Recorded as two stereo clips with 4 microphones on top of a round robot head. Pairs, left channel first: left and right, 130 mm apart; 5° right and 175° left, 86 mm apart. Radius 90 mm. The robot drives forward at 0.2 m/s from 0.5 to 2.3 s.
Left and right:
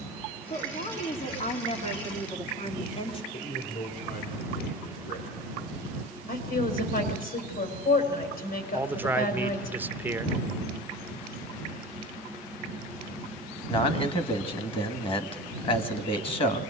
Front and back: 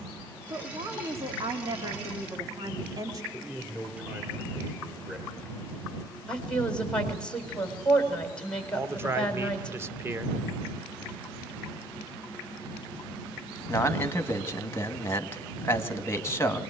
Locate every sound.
0.5 s a woman speaking: 125° left, 2 m; by 3.2 s 135° left, 2.5 m
3.3 s a man speaking: 100° left, 3 m
6.3 s a woman speaking: 75° left, 3.5 m
8.7 s a man speaking: 155° right, 0.6 m
13.7 s a man speaking: 55° left, 1.4 m